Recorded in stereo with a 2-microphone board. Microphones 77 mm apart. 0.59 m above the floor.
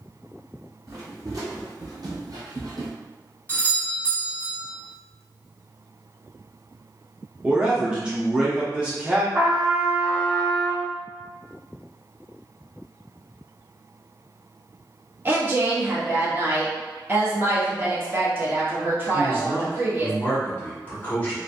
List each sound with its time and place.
0.9 s footsteps: 40° right (ahead or behind), 1.4 m; by 2.9 s 55° right (ahead or behind), 1.0 m
3.5 s a doorbell: 20° left (ahead or behind), 1.1 m
7.4 s a man speaking: 15° right (ahead or behind), 0.6 m
9.3 s a trumpet: 65° right (ahead or behind), 1.4 m
15.2 s a woman speaking: 30° right (ahead or behind), 1.0 m
19.1 s a man speaking: 20° left (ahead or behind), 1.3 m